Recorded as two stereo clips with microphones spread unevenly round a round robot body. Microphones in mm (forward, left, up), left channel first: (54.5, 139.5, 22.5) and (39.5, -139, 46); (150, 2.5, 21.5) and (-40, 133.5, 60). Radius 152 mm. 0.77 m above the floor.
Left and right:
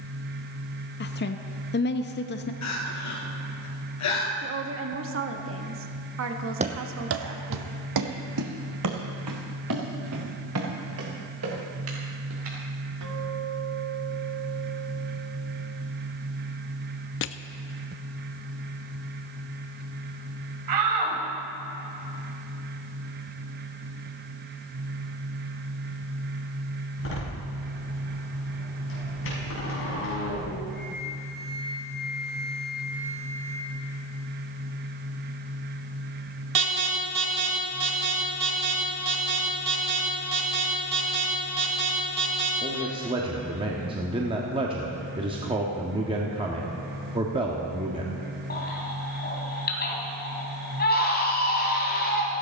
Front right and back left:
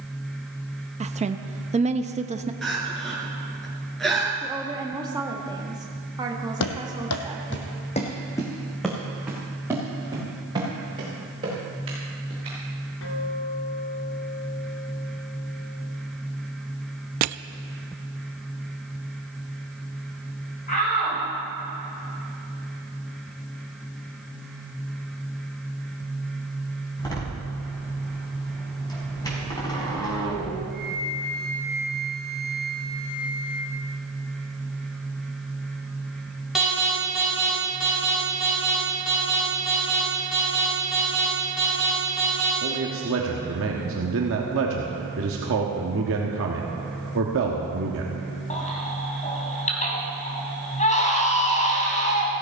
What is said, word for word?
Athrun, the many sleepless nights. For older and more solid things, articles as household stuff. Only its legend remains, and in that legend it is called the Mugen Kamen, or Bell of Mugen.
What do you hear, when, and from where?
1.0 s a woman speaking: 85° left, 0.9 m
2.6 s crying: 55° left, 5.5 m
4.4 s a woman speaking: 135° right, 1.5 m
6.6 s running footsteps: 35° right, 1.2 m; by 12.6 s 145° right, 6 m
13.0 s a guitar: 70° right, 2.5 m
17.2 s crushing: 135° left, 0.5 m
20.7 s a shout: 100° right, 5.5 m
27.0 s a door slam: 40° left, 6 m
30.7 s a flute: 55° left, 3 m
36.5 s an alarm: 125° right, 5.5 m
42.6 s a man speaking: 170° right, 1.2 m
48.5 s a baby crying: 30° left, 3.5 m